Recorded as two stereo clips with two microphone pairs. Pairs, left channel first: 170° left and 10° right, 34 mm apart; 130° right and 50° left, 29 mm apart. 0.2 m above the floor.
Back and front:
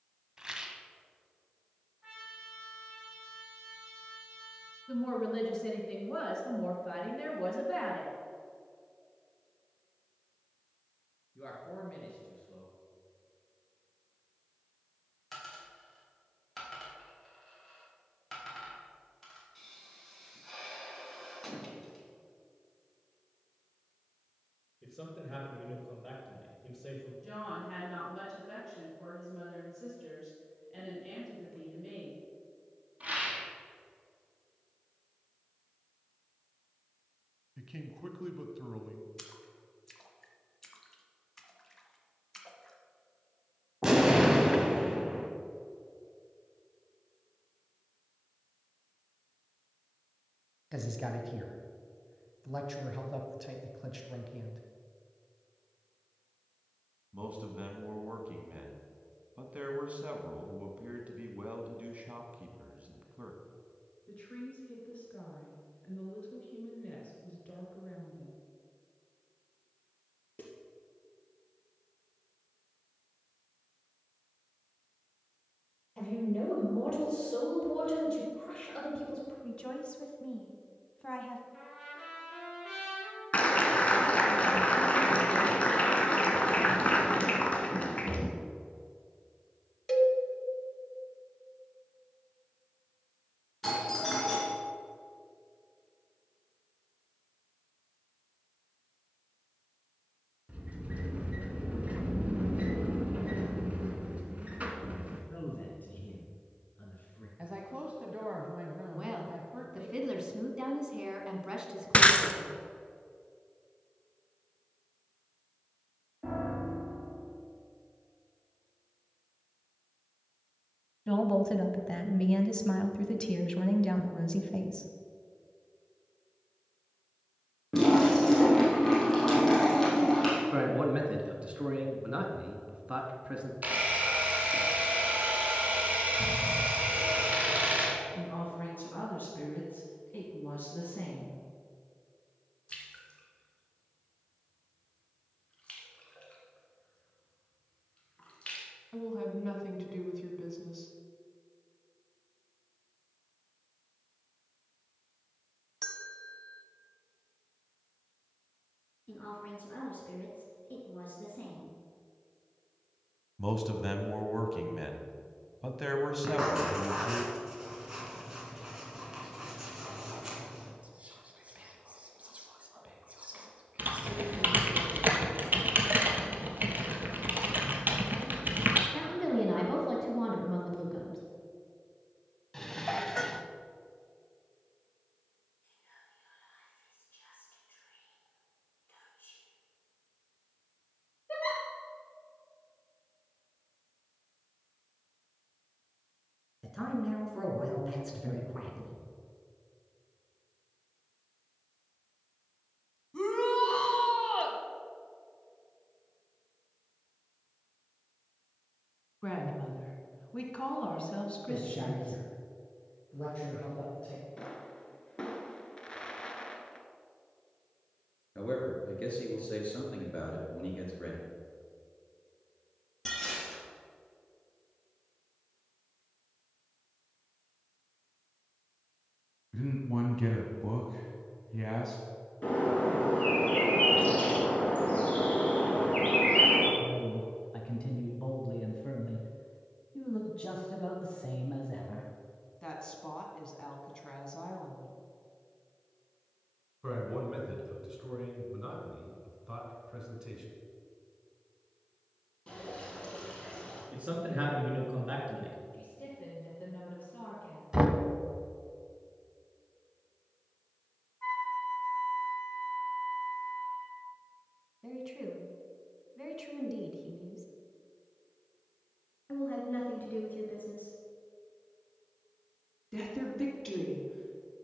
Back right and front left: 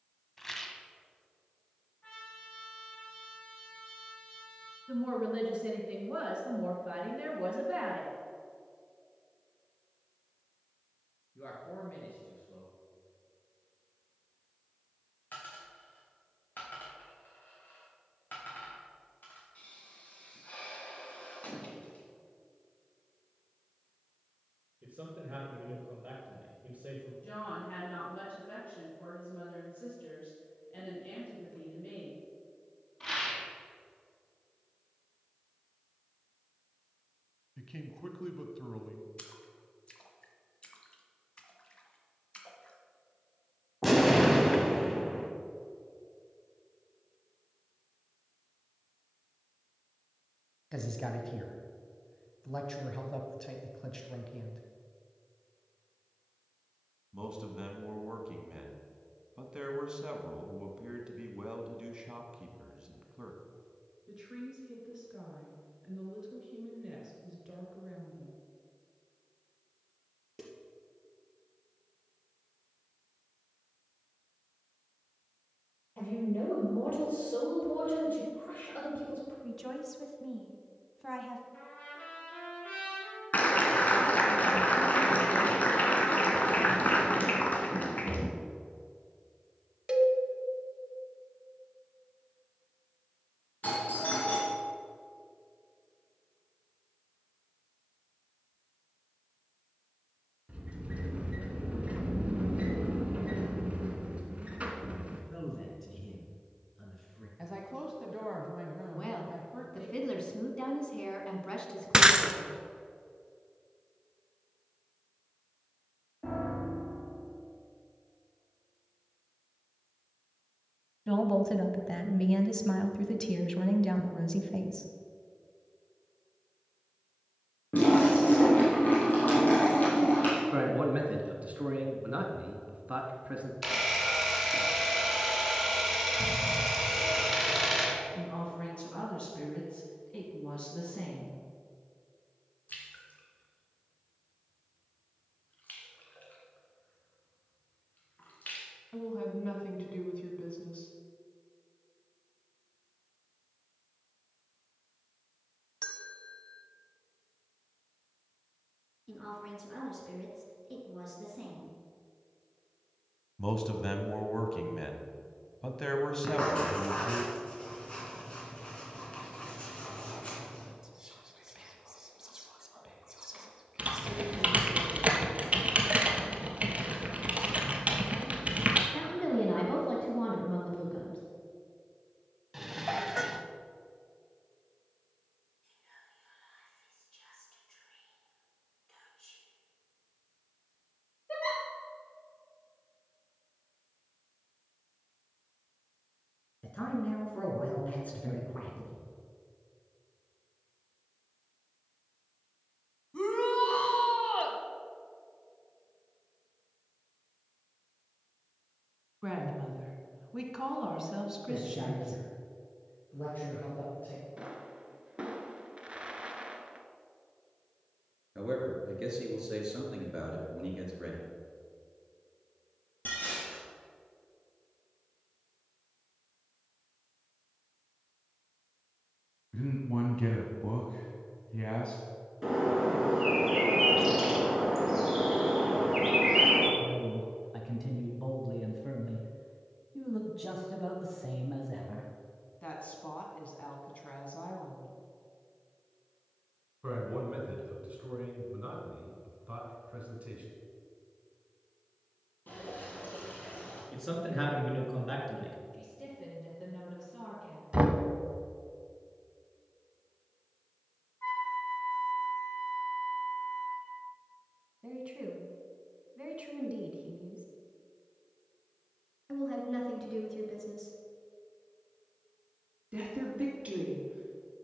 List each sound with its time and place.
0.4 s a rattle: 55° right, 1.1 m
2.0 s a trumpet: 80° right, 4.5 m
4.9 s a woman speaking: 100° left, 3 m
11.3 s a man speaking: 140° right, 3.5 m
15.3 s a dropped coin: 110° right, 4 m
19.6 s a pop: 110° right, 2.5 m
24.8 s a man speaking: 75° left, 3 m
27.2 s a woman speaking: 110° right, 4 m
33.0 s a rattle: 65° right, 4 m
37.6 s a man speaking: 75° right, 1.1 m
39.2 s a splash: 125° right, 1.3 m
43.8 s an explosion: 40° right, 1.3 m
50.7 s a man speaking: 85° right, 1.1 m
57.1 s a man speaking: straight ahead, 1.6 m
64.1 s a woman speaking: 125° left, 3.5 m
70.4 s a snare drum: 135° left, 2.5 m
76.0 s a woman speaking: 125° right, 4.5 m
79.4 s a woman speaking: 145° left, 1.5 m
81.5 s a trumpet: 100° right, 4.5 m
83.3 s a clap: 150° right, 1.4 m
89.9 s a cowbell: 95° left, 1.2 m
93.6 s a doorbell: 110° right, 3 m
100.5 s a sliding door: 20° left, 1.4 m
105.3 s a man speaking: 145° left, 3 m
107.4 s a woman speaking: 25° right, 1.1 m
108.9 s a woman speaking: 75° right, 1.8 m
111.9 s breaking glass: 115° left, 0.7 m
116.2 s a piano: 65° right, 4 m
121.1 s a woman speaking: 170° right, 1.0 m
127.7 s a splash: 110° right, 4 m
130.5 s a man speaking: 30° left, 1.6 m
133.6 s a camera shutter: 40° right, 2.5 m
138.1 s a woman speaking: straight behind, 3 m
142.7 s a splash: 140° right, 1.9 m
148.9 s a woman speaking: 100° right, 1.9 m
155.8 s a bell: 135° right, 0.9 m
159.1 s a woman speaking: 145° left, 3.5 m
163.4 s a man speaking: 90° right, 1.1 m
166.2 s writing: 85° right, 2.5 m
170.8 s whispering: 5° right, 1.7 m
173.8 s typing on a keyboard: 5° left, 1.2 m
178.9 s a woman speaking: 110° right, 1.5 m
182.5 s dishes clattering: 105° left, 0.7 m
185.6 s whispering: 170° left, 4 m
191.3 s a giggle: 165° right, 3.5 m
196.6 s a man speaking: 100° right, 2.5 m
203.1 s a shout: 150° right, 1.5 m
209.2 s a woman speaking: 120° left, 1.8 m
211.5 s a man speaking: 140° right, 2.5 m
214.4 s a pop: 100° left, 1.0 m
218.3 s a man speaking: 120° left, 3 m
223.1 s dishes clattering: 115° right, 3 m
229.5 s a man speaking: 115° right, 1.3 m
232.4 s a bird: 130° left, 3 m
236.8 s a man speaking: 140° left, 1.3 m
242.6 s a woman speaking: 135° right, 2.0 m
246.8 s a man speaking: 50° left, 2.5 m
252.5 s dripping: 135° right, 3 m
253.9 s a man speaking: 55° right, 3 m
255.7 s a woman speaking: 155° left, 3.5 m
257.7 s knocking: 40° left, 0.8 m
261.2 s a flute: 135° right, 3 m
264.8 s a woman speaking: 60° left, 1.7 m
269.3 s a woman speaking: 145° left, 2.5 m
272.9 s a woman speaking: 90° left, 3 m